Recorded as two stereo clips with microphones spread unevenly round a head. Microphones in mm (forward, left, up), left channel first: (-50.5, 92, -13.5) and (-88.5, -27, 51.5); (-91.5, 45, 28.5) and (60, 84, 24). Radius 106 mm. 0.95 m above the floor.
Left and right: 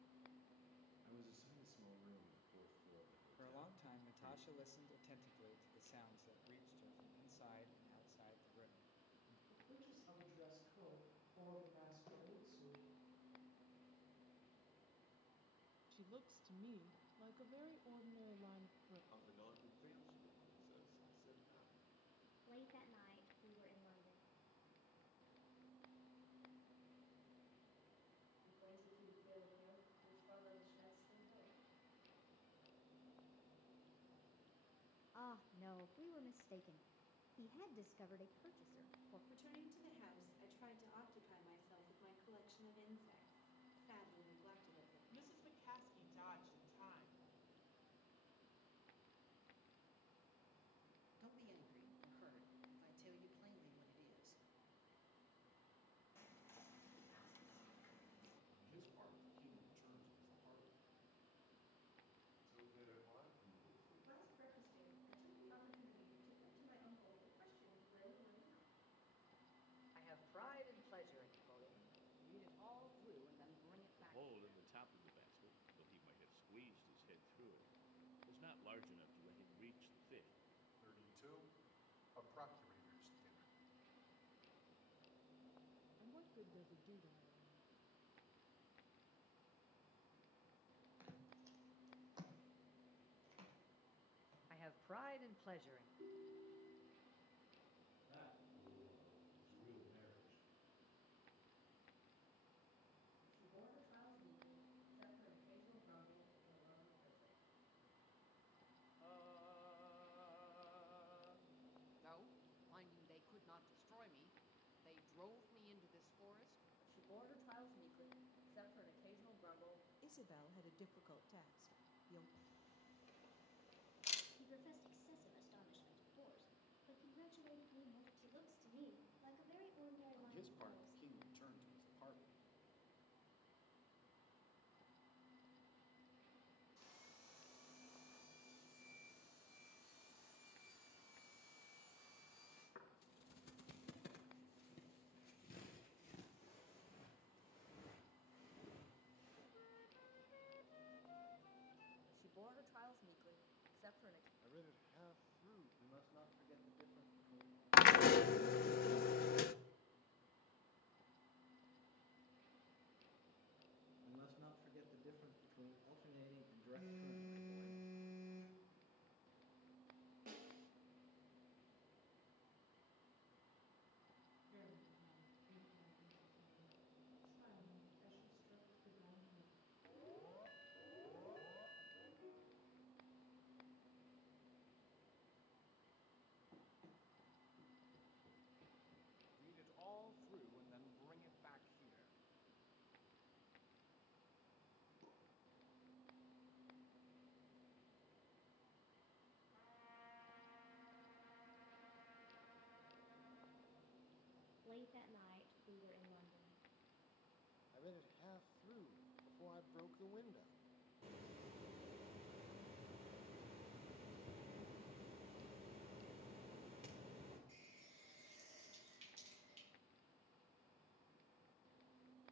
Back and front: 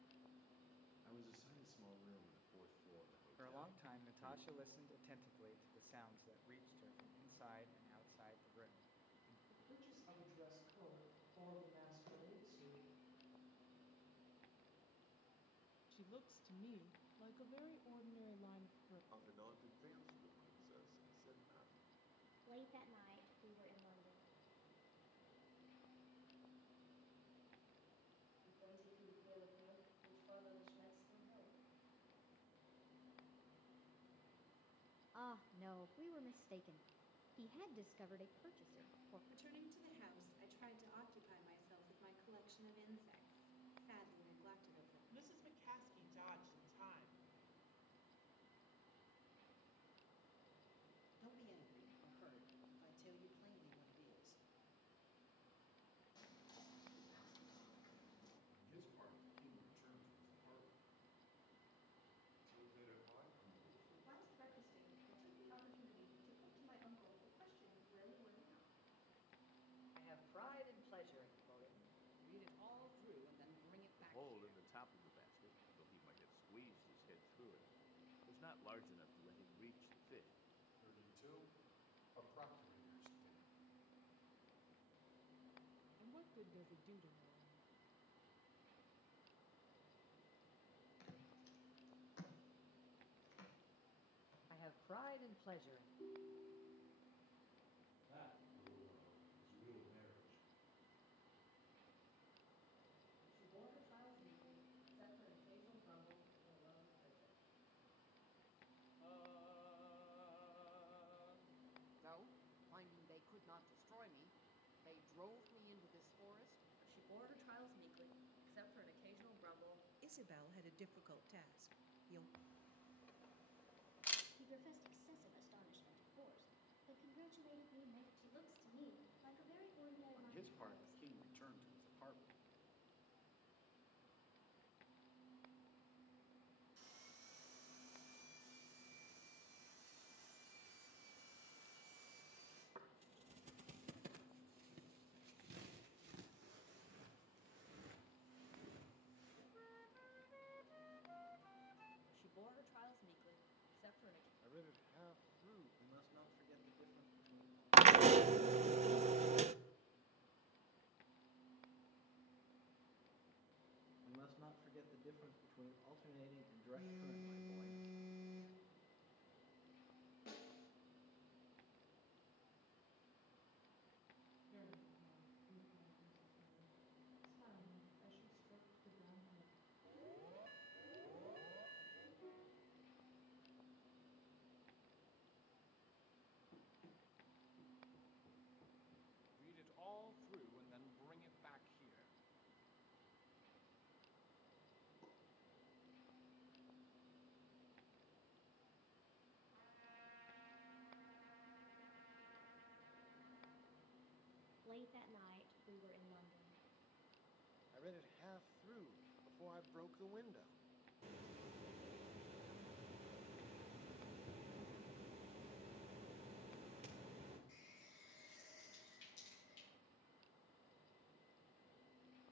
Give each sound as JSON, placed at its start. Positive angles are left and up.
{"t": 1.0, "sound": "a man speaking", "azimuth_deg": -75, "distance_m": 1.3}
{"t": 3.4, "sound": "a man speaking", "azimuth_deg": 95, "distance_m": 1.2}
{"t": 9.5, "sound": "a woman speaking", "azimuth_deg": -55, "distance_m": 9.5}
{"t": 12.1, "sound": "a bird", "azimuth_deg": 10, "distance_m": 4.0}
{"t": 15.9, "sound": "a woman speaking", "azimuth_deg": 180, "distance_m": 0.9}
{"t": 19.1, "sound": "a man speaking", "azimuth_deg": 80, "distance_m": 2.0}
{"t": 22.5, "sound": "a woman speaking", "azimuth_deg": 55, "distance_m": 1.8}
{"t": 28.4, "sound": "a woman speaking", "azimuth_deg": -55, "distance_m": 8.0}
{"t": 35.1, "sound": "a woman speaking", "azimuth_deg": 95, "distance_m": 0.7}
{"t": 39.3, "sound": "a woman speaking", "azimuth_deg": 30, "distance_m": 2.5}
{"t": 45.1, "sound": "a woman speaking", "azimuth_deg": 50, "distance_m": 2.5}
{"t": 51.2, "sound": "a man speaking", "azimuth_deg": -115, "distance_m": 2.0}
{"t": 56.1, "sound": "whispering", "azimuth_deg": 130, "distance_m": 1.6}
{"t": 58.5, "sound": "a man speaking", "azimuth_deg": -130, "distance_m": 6.0}
{"t": 62.5, "sound": "a man speaking", "azimuth_deg": -25, "distance_m": 4.5}
{"t": 64.0, "sound": "a woman speaking", "azimuth_deg": -70, "distance_m": 7.0}
{"t": 70.0, "sound": "a man speaking", "azimuth_deg": 140, "distance_m": 3.0}
{"t": 72.2, "sound": "a man speaking", "azimuth_deg": -15, "distance_m": 1.1}
{"t": 74.0, "sound": "a man speaking", "azimuth_deg": -110, "distance_m": 0.6}
{"t": 80.8, "sound": "a man speaking", "azimuth_deg": 155, "distance_m": 6.0}
{"t": 86.0, "sound": "a woman speaking", "azimuth_deg": -25, "distance_m": 0.6}
{"t": 91.0, "sound": "footsteps", "azimuth_deg": -165, "distance_m": 1.9}
{"t": 94.5, "sound": "a man speaking", "azimuth_deg": 140, "distance_m": 0.8}
{"t": 96.0, "sound": "a ringtone", "azimuth_deg": -95, "distance_m": 1.5}
{"t": 98.1, "sound": "a man speaking", "azimuth_deg": -55, "distance_m": 6.5}
{"t": 103.2, "sound": "a woman speaking", "azimuth_deg": -75, "distance_m": 6.0}
{"t": 109.0, "sound": "singing", "azimuth_deg": 145, "distance_m": 1.7}
{"t": 112.0, "sound": "a woman speaking", "azimuth_deg": 65, "distance_m": 0.7}
{"t": 116.8, "sound": "a woman speaking", "azimuth_deg": 10, "distance_m": 1.5}
{"t": 120.0, "sound": "a woman speaking", "azimuth_deg": 25, "distance_m": 0.7}
{"t": 122.4, "sound": "a camera shutter", "azimuth_deg": 115, "distance_m": 1.9}
{"t": 124.4, "sound": "a woman speaking", "azimuth_deg": 55, "distance_m": 2.5}
{"t": 128.2, "sound": "a woman speaking", "azimuth_deg": -140, "distance_m": 3.0}
{"t": 130.2, "sound": "a man speaking", "azimuth_deg": 115, "distance_m": 2.0}
{"t": 136.8, "sound": "sawing", "azimuth_deg": -20, "distance_m": 6.0}
{"t": 142.8, "sound": "footsteps", "azimuth_deg": 65, "distance_m": 1.7}
{"t": 149.5, "sound": "a flute", "azimuth_deg": 100, "distance_m": 0.5}
{"t": 152.1, "sound": "a woman speaking", "azimuth_deg": 165, "distance_m": 1.1}
{"t": 154.4, "sound": "a man speaking", "azimuth_deg": 85, "distance_m": 0.5}
{"t": 155.8, "sound": "a man speaking", "azimuth_deg": 0, "distance_m": 1.6}
{"t": 157.7, "sound": "a drill", "azimuth_deg": 65, "distance_m": 0.5}
{"t": 164.1, "sound": "a man speaking", "azimuth_deg": -70, "distance_m": 1.6}
{"t": 166.7, "sound": "a phone buzzing", "azimuth_deg": -55, "distance_m": 6.0}
{"t": 170.3, "sound": "a snare drum", "azimuth_deg": -130, "distance_m": 2.5}
{"t": 174.5, "sound": "a woman speaking", "azimuth_deg": -75, "distance_m": 9.0}
{"t": 179.8, "sound": "an alarm", "azimuth_deg": 25, "distance_m": 3.5}
{"t": 182.2, "sound": "a piano", "azimuth_deg": -130, "distance_m": 7.5}
{"t": 186.5, "sound": "running footsteps", "azimuth_deg": -140, "distance_m": 1.6}
{"t": 189.4, "sound": "a man speaking", "azimuth_deg": 110, "distance_m": 1.3}
{"t": 195.0, "sound": "a pop", "azimuth_deg": -80, "distance_m": 2.5}
{"t": 199.5, "sound": "a trumpet", "azimuth_deg": -10, "distance_m": 4.0}
{"t": 204.7, "sound": "a woman speaking", "azimuth_deg": -40, "distance_m": 1.1}
{"t": 207.7, "sound": "a man speaking", "azimuth_deg": 100, "distance_m": 0.8}
{"t": 211.0, "sound": "a hiss", "azimuth_deg": -50, "distance_m": 2.0}
{"t": 217.5, "sound": "a running tap", "azimuth_deg": -145, "distance_m": 5.5}